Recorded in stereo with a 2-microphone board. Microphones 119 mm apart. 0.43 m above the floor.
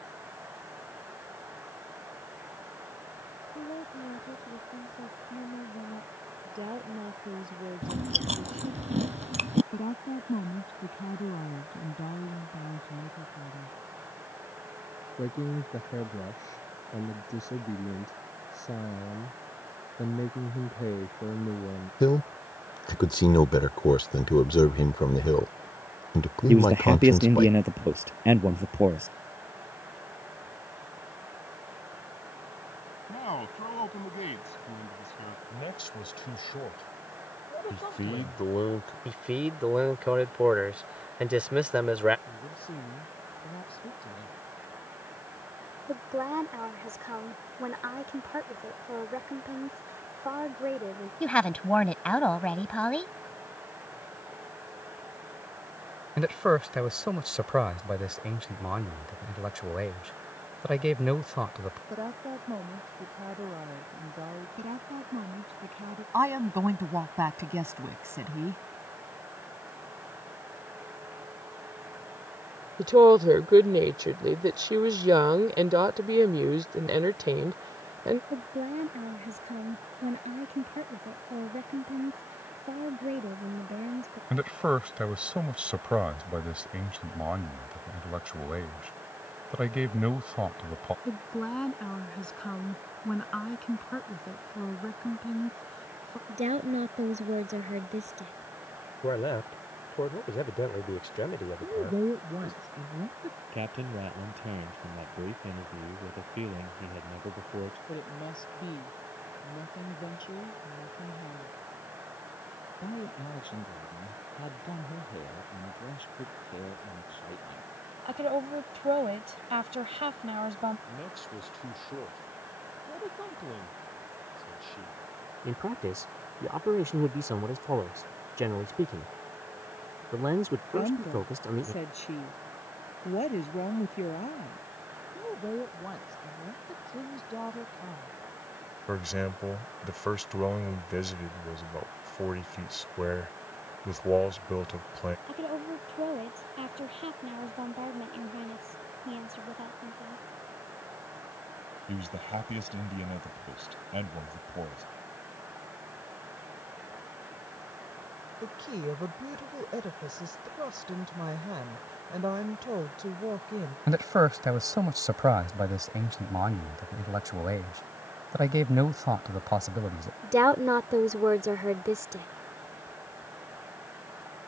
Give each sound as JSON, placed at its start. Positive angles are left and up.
{"t": 3.5, "sound": "a woman speaking", "side_deg": 80}
{"t": 6.5, "sound": "a woman speaking", "side_deg": -45}
{"t": 7.8, "sound": "chewing", "side_deg": -75}
{"t": 9.7, "sound": "a woman speaking", "side_deg": 75}
{"t": 15.2, "sound": "a man speaking", "side_deg": 30}
{"t": 22.0, "sound": "a man speaking", "side_deg": 40}
{"t": 26.5, "sound": "a man speaking", "side_deg": -20}
{"t": 33.1, "sound": "a man speaking", "side_deg": 70}
{"t": 35.5, "sound": "a man speaking", "side_deg": 50}
{"t": 37.7, "sound": "a man speaking", "side_deg": 50}
{"t": 39.0, "sound": "a man speaking", "side_deg": -10}
{"t": 42.3, "sound": "a man speaking", "side_deg": 55}
{"t": 45.9, "sound": "a woman speaking", "side_deg": -25}
{"t": 51.2, "sound": "a woman speaking", "side_deg": 10}
{"t": 56.2, "sound": "a man speaking", "side_deg": -5}
{"t": 61.9, "sound": "a woman speaking", "side_deg": -30}
{"t": 64.6, "sound": "a woman speaking", "side_deg": -70}
{"t": 66.1, "sound": "a woman speaking", "side_deg": -20}
{"t": 72.8, "sound": "a woman speaking", "side_deg": -35}
{"t": 78.3, "sound": "a woman speaking", "side_deg": -75}
{"t": 84.3, "sound": "a man speaking", "side_deg": -10}
{"t": 91.0, "sound": "a woman speaking", "side_deg": 10}
{"t": 96.3, "sound": "a woman speaking", "side_deg": -80}
{"t": 99.0, "sound": "a man speaking", "side_deg": 45}
{"t": 101.6, "sound": "a woman speaking", "side_deg": -30}
{"t": 103.5, "sound": "a man speaking", "side_deg": -65}
{"t": 107.9, "sound": "a woman speaking", "side_deg": 40}
{"t": 112.8, "sound": "a man speaking", "side_deg": 45}
{"t": 118.0, "sound": "a woman speaking", "side_deg": -60}
{"t": 120.9, "sound": "a man speaking", "side_deg": 0}
{"t": 125.4, "sound": "a man speaking", "side_deg": -25}
{"t": 130.7, "sound": "a woman speaking", "side_deg": 70}
{"t": 135.1, "sound": "a woman speaking", "side_deg": 5}
{"t": 138.9, "sound": "a man speaking", "side_deg": 0}
{"t": 145.3, "sound": "a woman speaking", "side_deg": -60}
{"t": 151.9, "sound": "a man speaking", "side_deg": -65}
{"t": 158.4, "sound": "a woman speaking", "side_deg": -40}
{"t": 163.9, "sound": "a man speaking", "side_deg": -30}
{"t": 170.2, "sound": "a woman speaking", "side_deg": -25}